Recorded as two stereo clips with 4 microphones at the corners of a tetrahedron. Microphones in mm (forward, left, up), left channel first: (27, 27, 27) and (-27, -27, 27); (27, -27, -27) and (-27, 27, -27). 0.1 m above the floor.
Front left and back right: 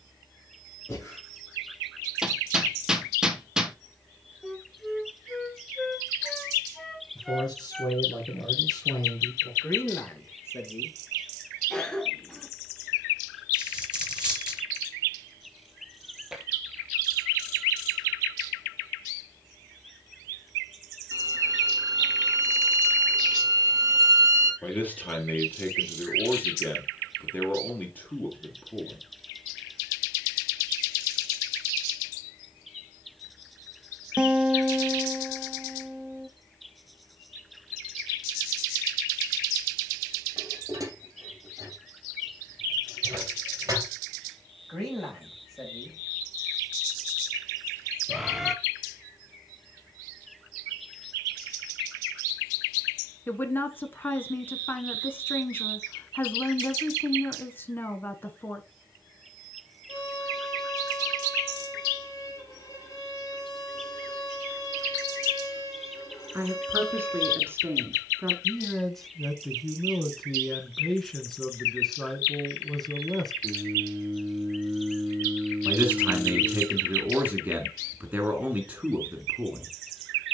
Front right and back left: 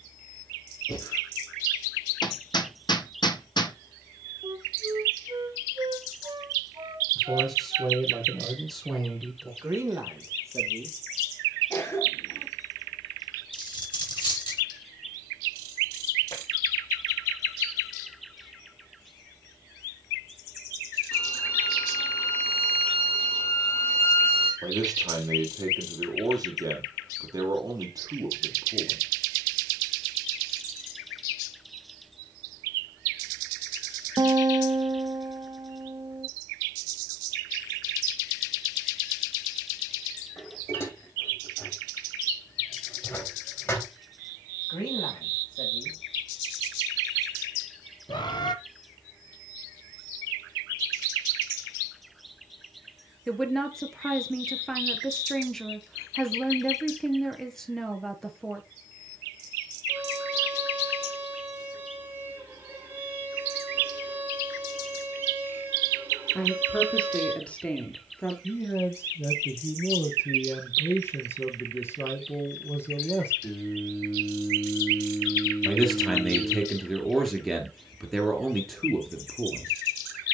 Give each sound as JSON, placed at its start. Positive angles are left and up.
{"t": 0.9, "sound": "breathing", "azimuth_deg": -10, "distance_m": 4.0}
{"t": 2.2, "sound": "hammering", "azimuth_deg": -55, "distance_m": 1.1}
{"t": 4.4, "sound": "a flute", "azimuth_deg": 130, "distance_m": 0.6}
{"t": 7.2, "sound": "a man speaking", "azimuth_deg": 45, "distance_m": 3.5}
{"t": 9.6, "sound": "a man speaking", "azimuth_deg": 95, "distance_m": 1.9}
{"t": 11.7, "sound": "a cough", "azimuth_deg": -30, "distance_m": 1.4}
{"t": 13.5, "sound": "a dropped coin", "azimuth_deg": -60, "distance_m": 5.5}
{"t": 16.3, "sound": "tapping", "azimuth_deg": -55, "distance_m": 1.5}
{"t": 21.1, "sound": "a violin", "azimuth_deg": -105, "distance_m": 2.5}
{"t": 24.6, "sound": "a man speaking", "azimuth_deg": 110, "distance_m": 2.5}
{"t": 34.2, "sound": "a guitar", "azimuth_deg": 150, "distance_m": 0.6}
{"t": 40.4, "sound": "dishes clattering", "azimuth_deg": -95, "distance_m": 2.5}
{"t": 44.7, "sound": "a man speaking", "azimuth_deg": -45, "distance_m": 6.0}
{"t": 48.1, "sound": "a bird", "azimuth_deg": -50, "distance_m": 0.7}
{"t": 53.3, "sound": "a woman speaking", "azimuth_deg": 35, "distance_m": 1.1}
{"t": 59.9, "sound": "a violin", "azimuth_deg": 70, "distance_m": 2.5}
{"t": 66.3, "sound": "a woman speaking", "azimuth_deg": -110, "distance_m": 1.6}
{"t": 68.4, "sound": "a man speaking", "azimuth_deg": -40, "distance_m": 1.5}
{"t": 73.4, "sound": "singing", "azimuth_deg": -70, "distance_m": 3.5}
{"t": 75.7, "sound": "a man speaking", "azimuth_deg": -130, "distance_m": 1.6}